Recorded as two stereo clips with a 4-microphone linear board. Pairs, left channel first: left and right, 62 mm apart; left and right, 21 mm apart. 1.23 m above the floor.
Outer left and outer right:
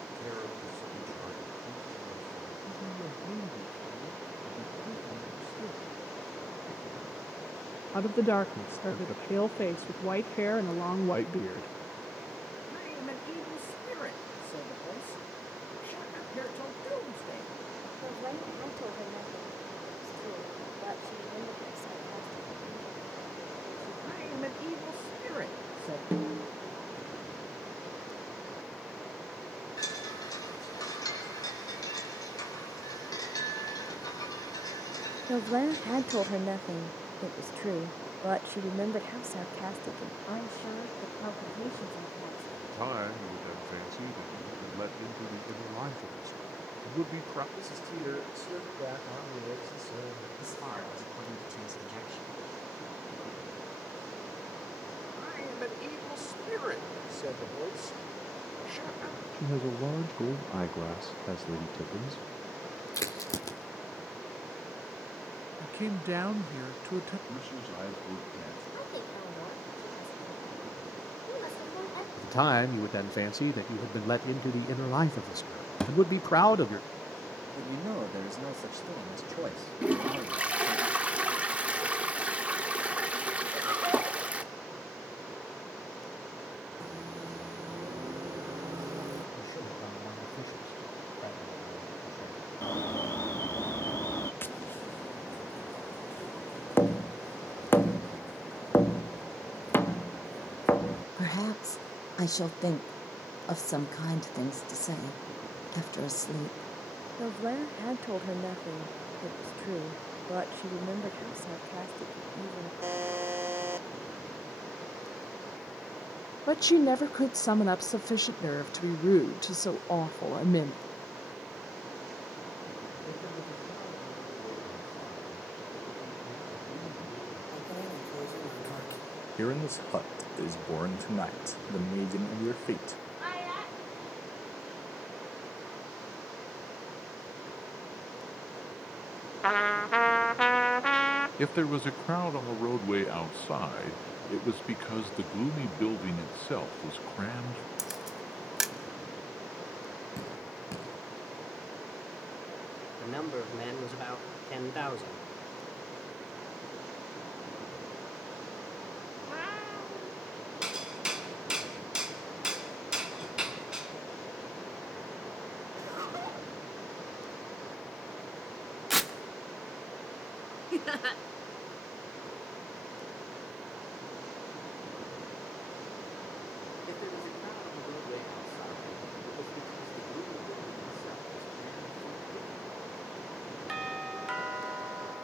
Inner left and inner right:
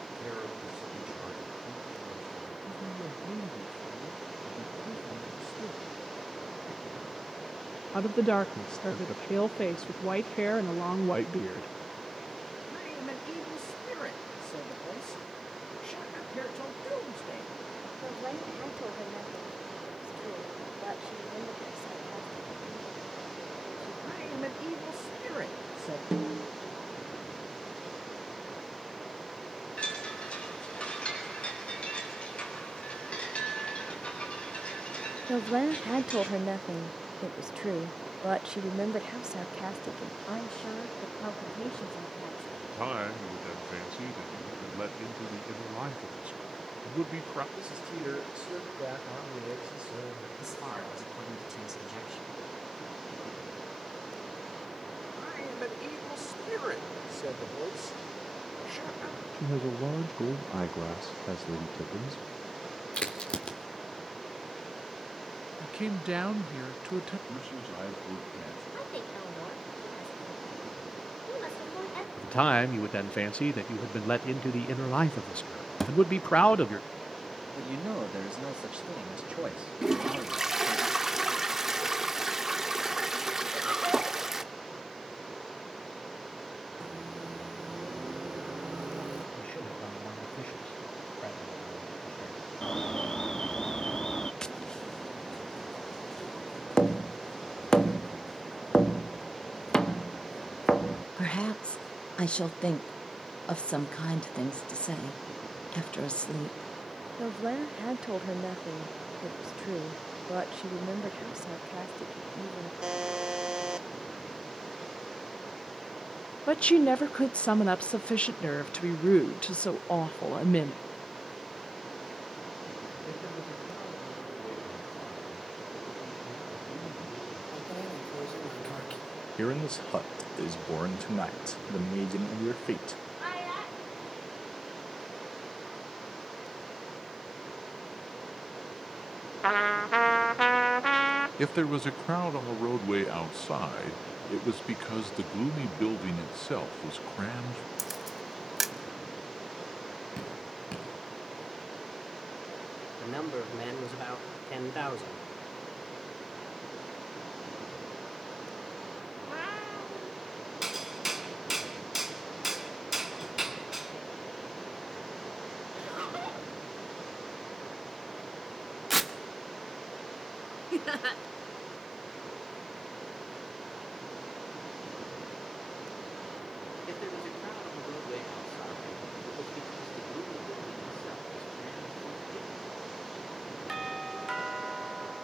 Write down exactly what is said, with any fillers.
care of the speech by repeating yourself even when dangerously because you understood. Out of the darkness, there was a pale face with white hair and a long white beard. I am an evil spirit, said the voice. Should appear till doomsday. The lady I told her nothing. But she limited herself. I am an evil spirit, said the voice. Though Glenn had told her nothing, it was true, but she remembered how sarcastic and unsure the complications of that. Time you would have fancied that you had been let into the inner life of this world. It would be proud. Missus Teeter stood back on the eggs and said, "This far was according to Tim's injection." I am an evil spirit, said the voice. Shut up. She has a large gold eyeglass, as Lady Tippins. Came down here to attempt. Mercer's eyes grew tense. Okay, Eleanor. You must have known everything. In time, you would then fancy that you had been let into the inner life of this girl, and would be proud of your. But you know there is no such thing as choice. Perhaps I shall think of some kind things to say after a sleep. Though Blair had told her nothing, it was true, but she remembered how sarcastic and evil. But she never could summon up sufficient nerve to be rude to so awful a min. Here in this hut is born tonight the maiden of your fate. If there was a crowd on the roadway outside, it was because the gloomy building itself was crammed. The number of men was about ten thousand.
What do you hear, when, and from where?
0.1 s a man speaking: 50° right (ahead or behind), 6 m
2.6 s a man speaking: 15° right (ahead or behind), 2 m
7.9 s a woman speaking: 35° left (ahead or behind), 0.6 m
12.7 s a man speaking: 35° left (ahead or behind), 2.5 m
18.0 s a woman speaking: 55° right (ahead or behind), 4 m
24.0 s a man speaking: 20° right (ahead or behind), 1.1 m
26.1 s a snare drum: 25° right (ahead or behind), 5.5 m
29.8 s a chime: 85° left, 7.5 m
35.3 s a woman speaking: 40° right (ahead or behind), 0.7 m
40.3 s a woman speaking: 65° left (ahead or behind), 3 m
42.6 s a man speaking: 65° right (ahead or behind), 0.8 m
47.5 s a man speaking: 45° right (ahead or behind), 4.5 m
50.4 s a man speaking: 15° right (ahead or behind), 9 m
55.1 s a man speaking: 5° right (ahead or behind), 4.5 m
59.3 s a man speaking: 5° left (ahead or behind), 0.8 m
62.9 s a crack: 70° left (ahead or behind), 3.5 m
65.6 s a woman speaking: 40° right (ahead or behind), 0.9 m
67.3 s a man speaking: centre (ahead or behind), 3 m
68.7 s a woman speaking: 85° left, 5 m
72.2 s a man speaking: 80° left, 0.6 m
75.8 s a thud: 10° left (ahead or behind), 1.1 m
77.5 s a man speaking: 65° right (ahead or behind), 1.7 m
79.8 s a toilet flushing: 25° right (ahead or behind), 1.0 m
83.4 s laughter: 45° right (ahead or behind), 4.5 m
86.8 s a microwave: 75° right (ahead or behind), 3.5 m
89.3 s a man speaking: 85° left, 6.5 m
92.6 s an alarm: 40° left (ahead or behind), 1.6 m
94.4 s tapping: 35° left (ahead or behind), 1.1 m
101.2 s a woman speaking: 70° left (ahead or behind), 1.4 m
107.2 s a woman speaking: 35° right (ahead or behind), 0.8 m
112.8 s a buzzer: 40° right (ahead or behind), 1.1 m
116.5 s a woman speaking: 85° left, 0.7 m
123.1 s a man speaking: 75° left (ahead or behind), 7 m
127.5 s keys jangling: 60° left (ahead or behind), 5.5 m
129.4 s a man speaking: 45° left (ahead or behind), 1.4 m
133.2 s a child speaking: 15° right (ahead or behind), 2.5 m
139.4 s a trumpet: 10° left (ahead or behind), 0.9 m
141.4 s a man speaking: 25° left (ahead or behind), 1.1 m
147.8 s a camera shutter: 5° right (ahead or behind), 1.2 m
150.2 s dripping: 55° left (ahead or behind), 9.5 m
153.0 s a man speaking: 10° left (ahead or behind), 3 m
159.2 s a cat meowing: 15° right (ahead or behind), 1.3 m
160.6 s hammering: 15° right (ahead or behind), 2.5 m
165.8 s laughter: 60° right (ahead or behind), 1.5 m
168.9 s tearing paper: 5° right (ahead or behind), 1.3 m
170.7 s laughter: 5° left (ahead or behind), 0.5 m
176.9 s a man speaking: 55° left (ahead or behind), 4.5 m
183.7 s a doorbell: 10° right (ahead or behind), 5.5 m